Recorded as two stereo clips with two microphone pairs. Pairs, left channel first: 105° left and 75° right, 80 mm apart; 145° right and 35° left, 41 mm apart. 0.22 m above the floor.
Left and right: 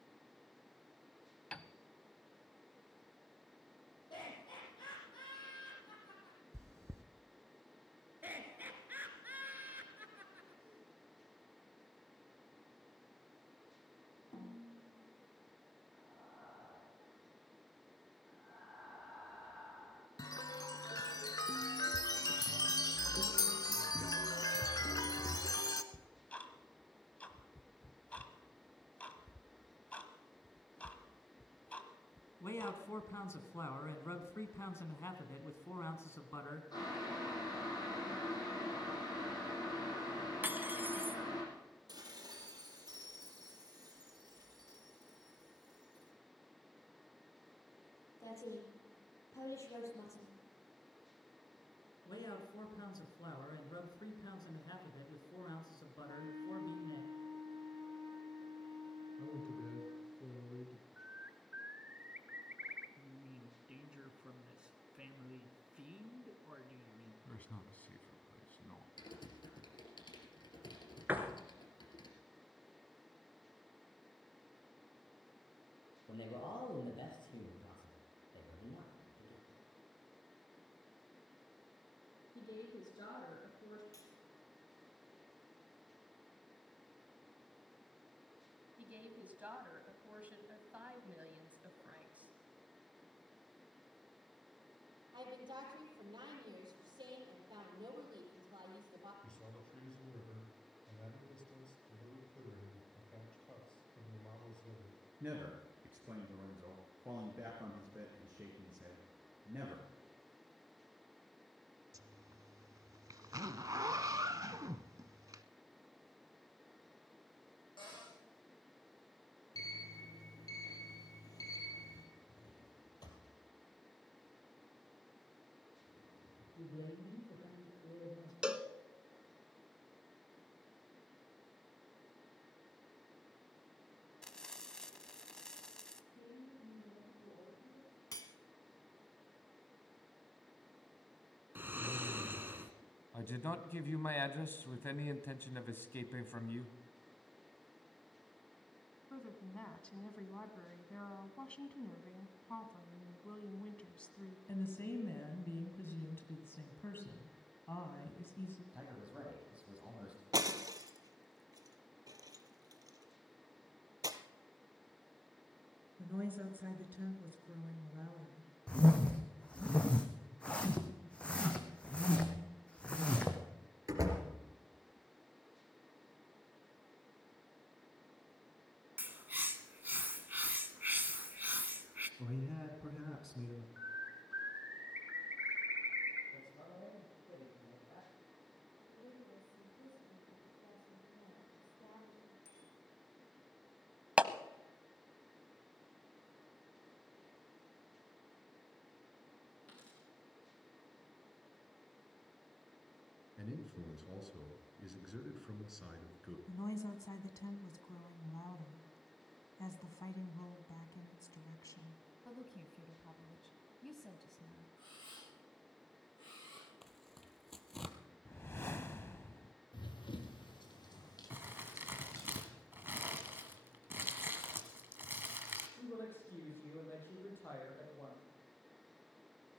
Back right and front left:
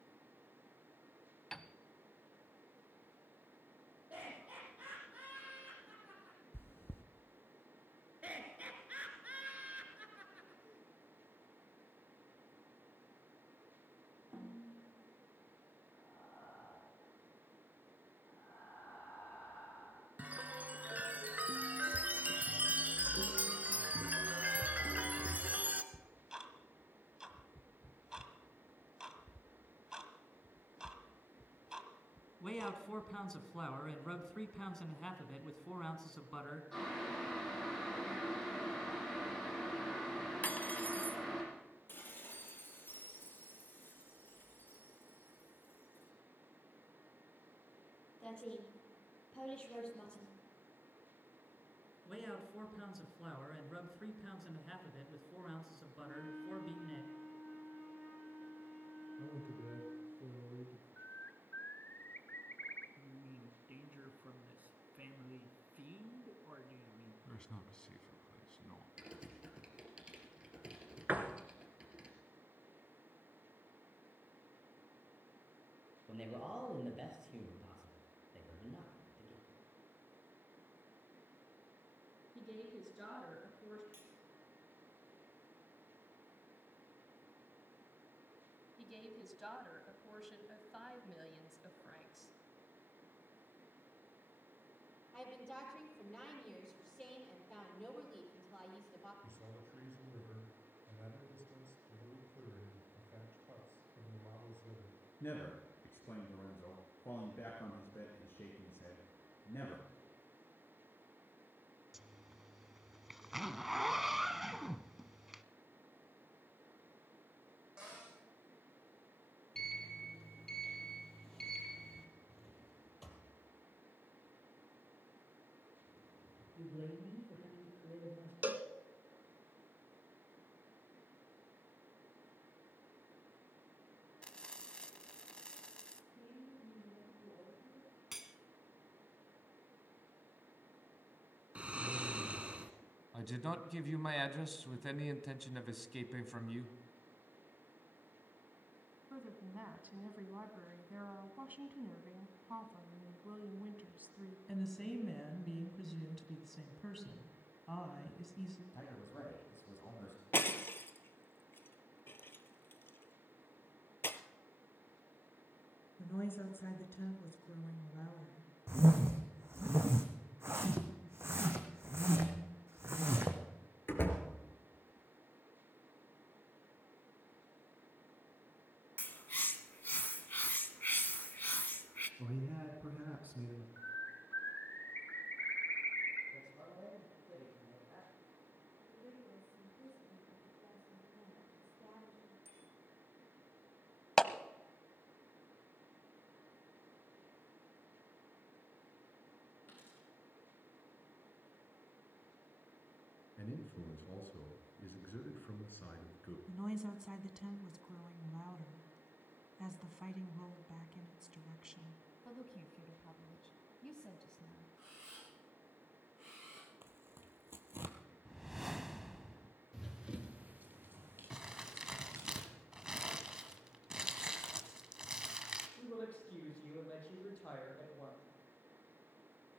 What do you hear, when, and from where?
1.5 s a piano: 155° left, 0.6 m
4.1 s laughter: 90° left, 9.5 m
6.5 s chewing: 125° right, 0.6 m
8.2 s laughter: 10° right, 3.5 m
14.3 s a snare drum: 80° left, 5.5 m
15.9 s breathing: 170° right, 9 m
20.2 s a chime: 80° left, 1.0 m
25.9 s ticking: 75° left, 1.5 m
32.4 s a man speaking: 145° left, 2 m
36.7 s boiling: 135° left, 9 m
40.4 s cutlery clinking: 135° right, 0.8 m
41.9 s dishes clattering: 110° right, 4 m
48.2 s a woman speaking: 155° left, 6.5 m
52.0 s a man speaking: 120° left, 3 m
56.0 s a flute: 150° left, 4 m
59.2 s a man speaking: 30° left, 2.5 m
61.0 s a bird: 145° right, 0.8 m
63.0 s a man speaking: straight ahead, 1.8 m
67.2 s a man speaking: 160° left, 1.4 m
69.0 s typing on a keyboard: 100° left, 2.5 m
71.1 s a door slam: 10° right, 2 m
76.1 s a man speaking: 110° left, 5 m
82.3 s a woman speaking: 125° left, 3 m
83.9 s cutlery clinking: 60° left, 3 m
88.8 s a woman speaking: 50° right, 1.6 m
95.1 s a woman speaking: 70° right, 5 m
99.2 s a man speaking: 25° left, 5.5 m
105.2 s a man speaking: 145° right, 3 m
111.9 s a zipper: 45° right, 0.7 m
117.8 s a cupboard door: 105° left, 9 m
119.5 s a sliding door: 145° left, 2.5 m
122.3 s a drawer: 130° left, 3 m
126.5 s a man speaking: 70° left, 6 m
128.4 s a cowbell: 5° left, 0.9 m
134.2 s frying: 175° left, 0.7 m
136.1 s a woman speaking: 95° left, 9 m
138.1 s cutlery clinking: 120° left, 1.0 m
141.6 s snoring: 15° right, 1.4 m
143.1 s a man speaking: 125° left, 1.1 m
149.1 s a woman speaking: 35° left, 1.5 m
154.5 s a woman speaking: 140° left, 1.9 m
158.7 s a man speaking: 150° right, 7 m
160.3 s breaking glass: 115° right, 0.8 m
166.0 s a woman speaking: 145° right, 2.5 m
168.7 s a whoosh: 30° left, 1.8 m
173.9 s a door slam: 115° right, 3 m
179.0 s a bird: 140° right, 0.9 m
182.2 s a man speaking: 15° left, 2.5 m
183.8 s a bird: 145° right, 3.5 m
186.3 s a man speaking: 110° left, 9.5 m
188.9 s a woman speaking: 75° left, 7.5 m
192.4 s a bicycle bell: 50° left, 6.5 m
194.2 s a clap: 120° right, 0.7 m
199.7 s a dropped coin: 175° left, 7.5 m
203.4 s a man speaking: 165° right, 2.5 m
206.5 s a woman speaking: 105° left, 1.5 m
212.2 s a woman speaking: 175° right, 1.2 m
214.8 s a camera shutter: 110° left, 8.5 m
216.8 s tearing paper: 20° left, 1.2 m
218.2 s a whoosh: 115° left, 0.6 m
219.7 s running footsteps: 120° left, 2.0 m; by 222.3 s 50° left, 4.5 m
221.3 s crumpling: 25° right, 1.5 m
225.8 s a woman speaking: 165° left, 6.5 m